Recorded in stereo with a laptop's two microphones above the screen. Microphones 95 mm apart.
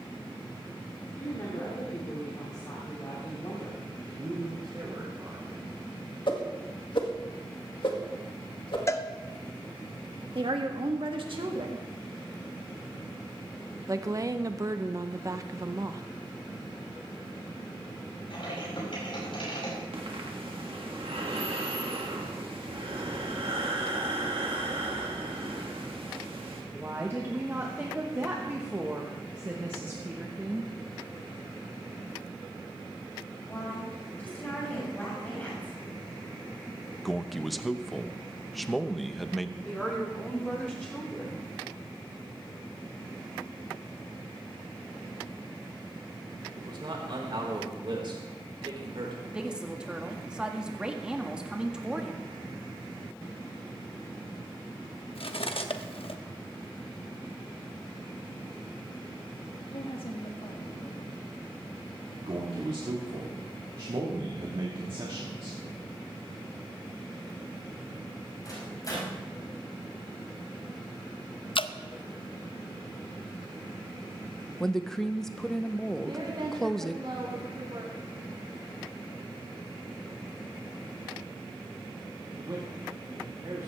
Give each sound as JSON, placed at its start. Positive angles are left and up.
{"t": 1.1, "sound": "a woman speaking", "side_deg": 40, "distance_m": 2.0}
{"t": 3.9, "sound": "a man speaking", "side_deg": -35, "distance_m": 3.0}
{"t": 6.3, "sound": "a whoosh", "side_deg": 60, "distance_m": 1.9}
{"t": 8.9, "sound": "a cowbell", "side_deg": 30, "distance_m": 0.6}
{"t": 10.3, "sound": "a woman speaking", "side_deg": -60, "distance_m": 1.9}
{"t": 13.9, "sound": "a woman speaking", "side_deg": -35, "distance_m": 0.7}
{"t": 18.3, "sound": "typing on a keyboard", "side_deg": 60, "distance_m": 6.5}
{"t": 19.9, "sound": "breathing", "side_deg": -70, "distance_m": 1.9}
{"t": 26.7, "sound": "a woman speaking", "side_deg": -25, "distance_m": 1.1}
{"t": 33.5, "sound": "a woman speaking", "side_deg": 20, "distance_m": 7.0}
{"t": 37.0, "sound": "a man speaking", "side_deg": 0, "distance_m": 0.9}
{"t": 39.6, "sound": "a woman speaking", "side_deg": 10, "distance_m": 8.5}
{"t": 46.6, "sound": "a man speaking", "side_deg": -55, "distance_m": 4.0}
{"t": 49.2, "sound": "a woman speaking", "side_deg": -10, "distance_m": 1.8}
{"t": 55.1, "sound": "cutlery clinking", "side_deg": 75, "distance_m": 0.8}
{"t": 59.7, "sound": "a woman speaking", "side_deg": 70, "distance_m": 2.0}
{"t": 62.3, "sound": "a man speaking", "side_deg": -55, "distance_m": 1.6}
{"t": 68.5, "sound": "a microwave", "side_deg": 40, "distance_m": 4.5}
{"t": 71.5, "sound": "dripping", "side_deg": 65, "distance_m": 0.5}
{"t": 74.6, "sound": "a woman speaking", "side_deg": 5, "distance_m": 0.6}
{"t": 76.0, "sound": "a woman speaking", "side_deg": -55, "distance_m": 6.0}
{"t": 82.4, "sound": "a man speaking", "side_deg": -40, "distance_m": 1.7}